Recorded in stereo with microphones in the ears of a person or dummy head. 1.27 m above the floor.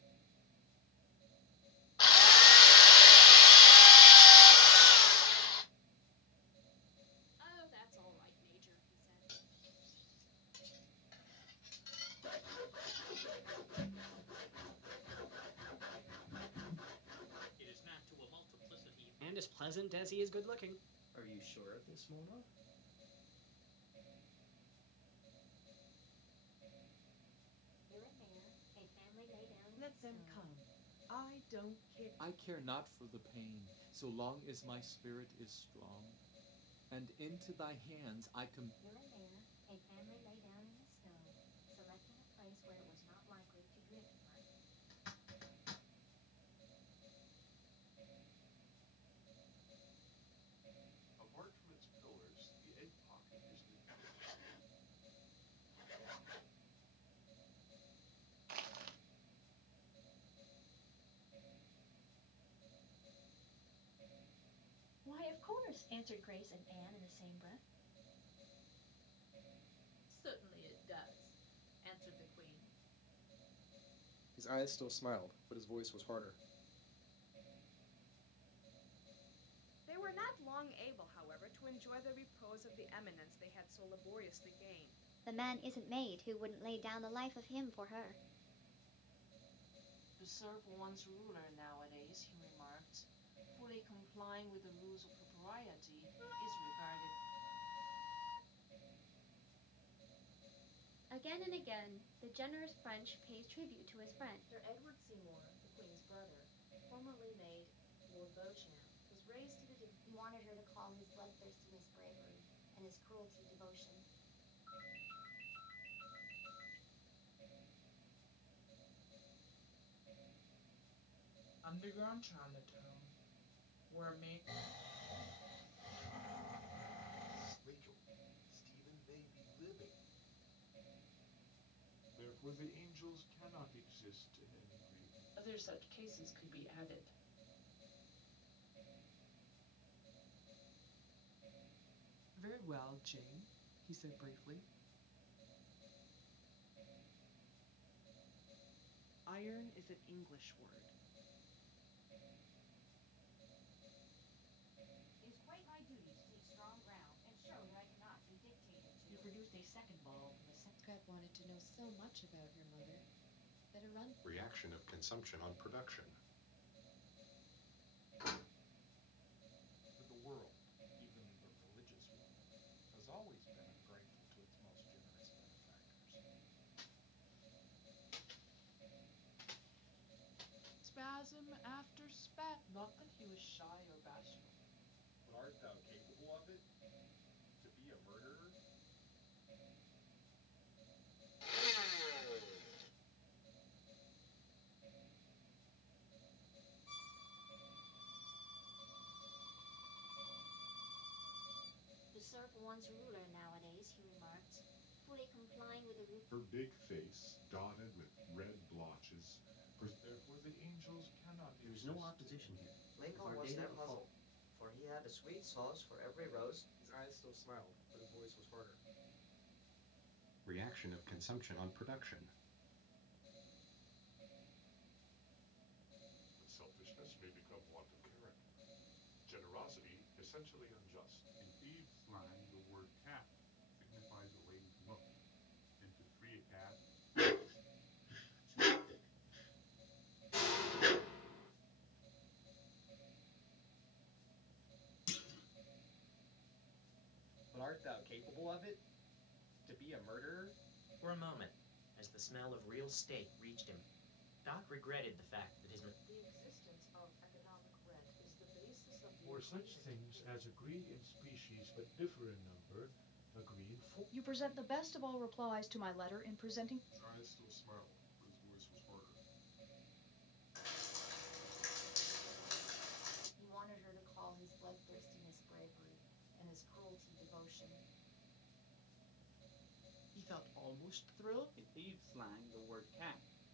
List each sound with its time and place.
2.0 s a drill: 25° left (ahead or behind), 1.2 m
7.4 s a woman speaking: 55° left (ahead or behind), 1.5 m
9.3 s cutlery clinking: 55° left (ahead or behind), 3 m
12.2 s scissors: 20° left (ahead or behind), 3 m
17.6 s a man speaking: 75° left (ahead or behind), 1.5 m
19.2 s a man speaking: 75° right (ahead or behind), 0.7 m
21.1 s a man speaking: 55° left (ahead or behind), 0.9 m
27.9 s a woman speaking: 35° left (ahead or behind), 1.8 m
29.8 s a woman speaking: 50° left (ahead or behind), 1.1 m
32.2 s a man speaking: 20° right (ahead or behind), 0.6 m
38.8 s a woman speaking: 45° left (ahead or behind), 3.5 m
44.9 s a zipper: 50° left (ahead or behind), 1.8 m
51.2 s a man speaking: 35° left (ahead or behind), 4.5 m
53.9 s a zipper: 20° left (ahead or behind), 4 m
58.5 s crushing: 50° right (ahead or behind), 0.6 m
65.0 s a woman speaking: 20° left (ahead or behind), 2 m
70.1 s a woman speaking: 50° left (ahead or behind), 1.9 m
74.4 s a man speaking: 20° left (ahead or behind), 0.6 m
79.9 s a woman speaking: 60° left (ahead or behind), 0.7 m
85.3 s a woman speaking: centre (ahead or behind), 0.7 m
90.2 s a woman speaking: 20° left (ahead or behind), 2 m
96.2 s a flute: 10° left (ahead or behind), 0.5 m
101.1 s a woman speaking: 10° right (ahead or behind), 1.3 m
104.5 s a woman speaking: 65° left (ahead or behind), 3 m
110.0 s a woman speaking: 10° left (ahead or behind), 2 m
114.7 s a ringtone: 40° left (ahead or behind), 4 m
121.6 s a woman speaking: 80° left, 1.8 m
124.5 s snoring: 45° left (ahead or behind), 4 m
127.6 s a man speaking: 40° left (ahead or behind), 3.5 m
132.2 s a man speaking: 25° left (ahead or behind), 2.5 m
135.4 s a woman speaking: 60° left (ahead or behind), 2.5 m
142.4 s a woman speaking: 75° right (ahead or behind), 0.9 m
149.3 s a woman speaking: 40° left (ahead or behind), 0.6 m
155.2 s a woman speaking: 25° left (ahead or behind), 2.5 m
159.1 s a man speaking: 15° left (ahead or behind), 1.8 m
160.8 s a woman speaking: 40° left (ahead or behind), 1.7 m
164.2 s a man speaking: 80° left, 1.5 m
168.2 s a door slam: 45° left (ahead or behind), 2.5 m
170.0 s a man speaking: 10° left (ahead or behind), 2 m
176.8 s footsteps: 50° left (ahead or behind), 2 m; by 180.7 s 15° right (ahead or behind), 2.0 m
180.8 s a woman speaking: 5° left (ahead or behind), 0.6 m
182.7 s a woman speaking: 25° left (ahead or behind), 2.5 m
185.3 s a man speaking: 35° left (ahead or behind), 5 m
191.4 s a blender: 30° left (ahead or behind), 1.2 m
196.9 s a violin: 55° left (ahead or behind), 3.5 m
202.1 s a woman speaking: 30° left (ahead or behind), 1.5 m
206.3 s a man speaking: 60° left (ahead or behind), 1.4 m
210.0 s a man speaking: 40° left (ahead or behind), 3.5 m
211.6 s a man speaking: 45° left (ahead or behind), 1.6 m
213.0 s a man speaking: 65° left (ahead or behind), 2.5 m
216.8 s a man speaking: 45° left (ahead or behind), 4 m
220.5 s a man speaking: 60° right (ahead or behind), 0.7 m
226.4 s a man speaking: 35° left (ahead or behind), 4.5 m
231.4 s a man speaking: 60° left (ahead or behind), 3.5 m
237.2 s a dog barking: 30° left (ahead or behind), 5 m
240.3 s a door slam: 25° left (ahead or behind), 3 m
245.1 s a clunk: 65° left (ahead or behind), 1.1 m
247.5 s a man speaking: 10° left (ahead or behind), 1.6 m
251.0 s a man speaking: 90° left, 1.7 m
256.0 s a woman speaking: 40° left (ahead or behind), 3.5 m
259.2 s a man speaking: 35° left (ahead or behind), 3.5 m
264.1 s a woman speaking: centre (ahead or behind), 1.2 m
266.9 s a man speaking: 75° left (ahead or behind), 2.5 m
270.6 s dripping: 55° left (ahead or behind), 3 m
273.4 s a woman speaking: 45° left (ahead or behind), 2.5 m
280.1 s a woman speaking: 90° left, 1.4 m
281.6 s a man speaking: 15° right (ahead or behind), 1.1 m